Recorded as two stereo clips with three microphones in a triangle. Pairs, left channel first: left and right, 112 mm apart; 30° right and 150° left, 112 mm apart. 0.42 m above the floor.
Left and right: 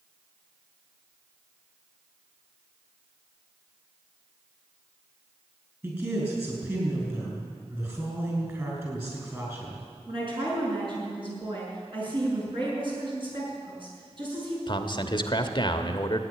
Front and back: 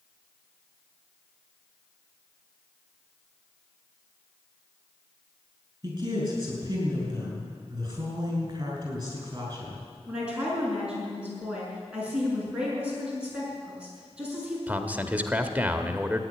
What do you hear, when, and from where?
5.8 s a woman speaking: 155° right, 6.5 m
10.1 s a woman speaking: 130° right, 6 m
14.7 s a man speaking: 80° left, 1.1 m